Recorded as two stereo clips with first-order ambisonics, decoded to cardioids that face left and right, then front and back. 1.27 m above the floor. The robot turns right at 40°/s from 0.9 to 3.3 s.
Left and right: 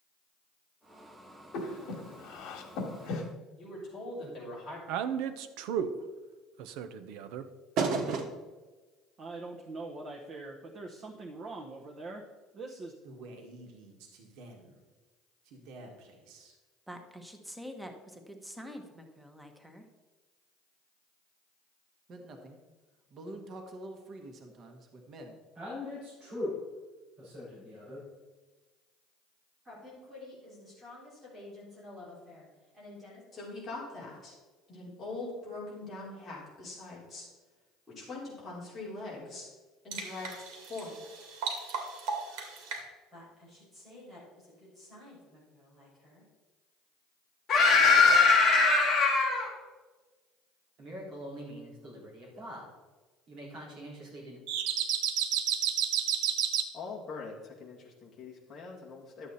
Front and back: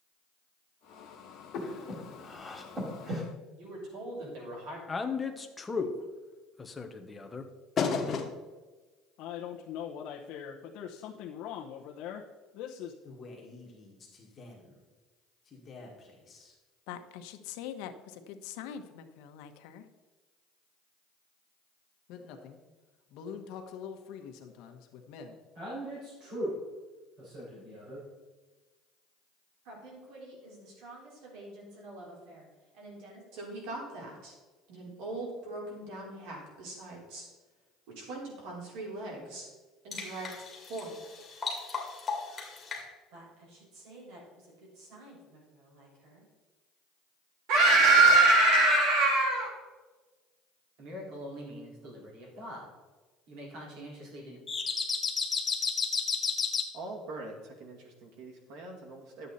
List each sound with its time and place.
1.5 s breathing: 55° left, 1.8 m; by 3.2 s 120° left, 1.8 m
3.6 s a man speaking: 165° left, 6 m
4.9 s a man speaking: 80° right, 0.8 m
7.8 s a thud: 60° right, 1.1 m
9.2 s a man speaking: 35° right, 0.9 m
13.0 s a man speaking: 70° right, 1.8 m
16.9 s a woman speaking: 5° right, 1.1 m
22.1 s a man speaking: 35° right, 1.2 m
25.6 s a man speaking: 145° right, 5.5 m
29.6 s a woman speaking: 165° right, 4 m
33.3 s a woman speaking: 170° left, 4.5 m
39.9 s dripping: 75° right, 2 m
43.1 s a woman speaking: 165° right, 5.5 m
47.5 s a scream: 160° left, 4 m
50.8 s a man speaking: 145° right, 4 m
54.5 s a doorbell: 75° right, 0.9 m
56.7 s a man speaking: 160° left, 2.5 m